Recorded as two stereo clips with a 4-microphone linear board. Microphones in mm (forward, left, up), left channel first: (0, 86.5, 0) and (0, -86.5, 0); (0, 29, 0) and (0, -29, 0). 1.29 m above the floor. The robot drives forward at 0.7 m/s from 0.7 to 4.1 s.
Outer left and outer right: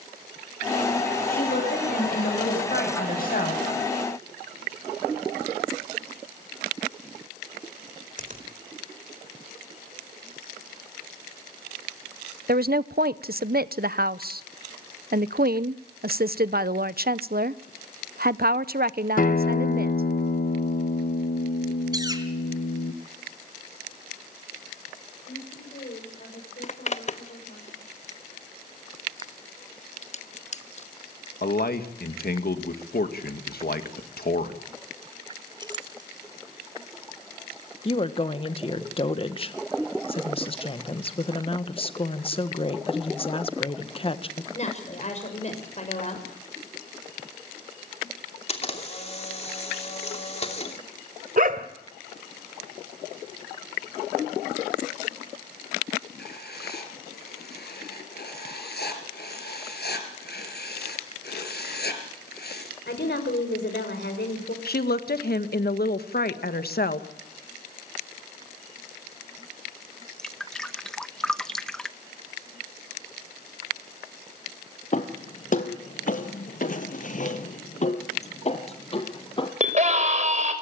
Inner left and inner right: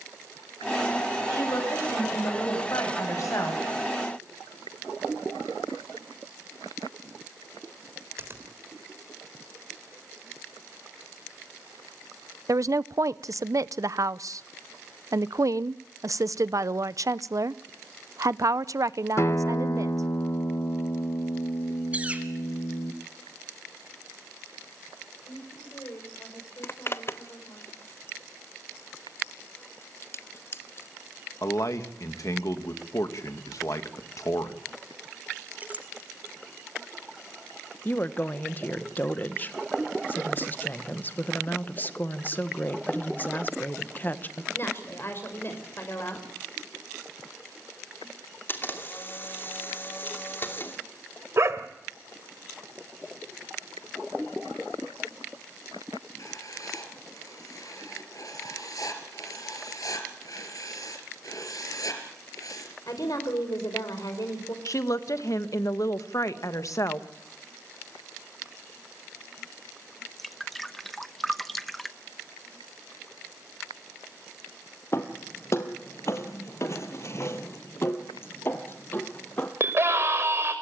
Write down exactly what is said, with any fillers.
She will put him in the little front on the shelf. There was no point to submit to the House, and the Queen, assisted by the Lord Chancellor, had power to recognize and admit. A life entangled with fortune is like a torrent. You are going into your dotage, said Missus Jenkins, with an amount of scorn so great that it exasperated Ketch. Naturally, I shall admit if I go out. I do not believe Isabella has any fortune. She looked at him in a little fright at herself.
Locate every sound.
1.3 s a woman speaking: 65° left (ahead or behind), 9.5 m; by 3.6 s 55° left (ahead or behind), 10.5 m
8.2 s a finger snap: 50° right (ahead or behind), 4 m
12.5 s a woman speaking: 60° right (ahead or behind), 0.7 m
19.2 s a guitar: 50° left (ahead or behind), 1.2 m
21.9 s a bird: 20° right (ahead or behind), 2 m
25.2 s a woman speaking: 65° left (ahead or behind), 5 m
26.6 s a zipper: 40° left (ahead or behind), 0.8 m
31.4 s a man speaking: 65° left (ahead or behind), 1.8 m
35.6 s a clink: 25° right (ahead or behind), 2 m
37.9 s a woman speaking: 35° left (ahead or behind), 1.3 m
44.5 s a woman speaking: 40° left (ahead or behind), 6 m
48.5 s a camera shutter: 40° left (ahead or behind), 2.5 m
51.4 s a dog barking: 50° right (ahead or behind), 1.5 m
56.2 s writing: 70° left (ahead or behind), 4 m
62.9 s a woman speaking: 80° left, 5 m
64.7 s a woman speaking: 65° left (ahead or behind), 1.4 m
70.2 s dripping: 5° left (ahead or behind), 0.8 m
74.9 s footsteps: 45° left (ahead or behind), 2.5 m; by 79.5 s 30° left (ahead or behind), 2.5 m
79.6 s a scream: 45° right (ahead or behind), 5.5 m